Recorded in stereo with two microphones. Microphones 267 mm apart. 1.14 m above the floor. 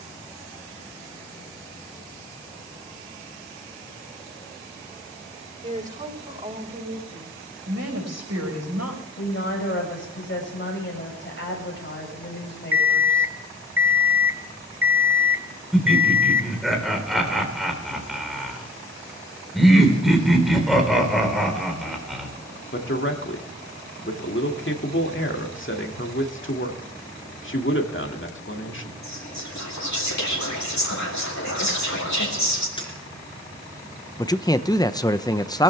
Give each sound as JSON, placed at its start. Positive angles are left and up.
{"t": 5.6, "sound": "a woman speaking", "side_deg": -30, "distance_m": 5.0}
{"t": 7.7, "sound": "a woman speaking", "side_deg": -70, "distance_m": 5.5}
{"t": 9.2, "sound": "a woman speaking", "side_deg": 45, "distance_m": 6.5}
{"t": 12.7, "sound": "an alarm clock", "side_deg": -50, "distance_m": 1.0}
{"t": 15.7, "sound": "laughter", "side_deg": 0, "distance_m": 4.0}
{"t": 22.7, "sound": "a man speaking", "side_deg": 45, "distance_m": 2.0}
{"t": 29.0, "sound": "whispering", "side_deg": 85, "distance_m": 2.0}
{"t": 32.8, "sound": "a dropped coin", "side_deg": 20, "distance_m": 3.5}
{"t": 34.2, "sound": "a man speaking", "side_deg": 15, "distance_m": 0.6}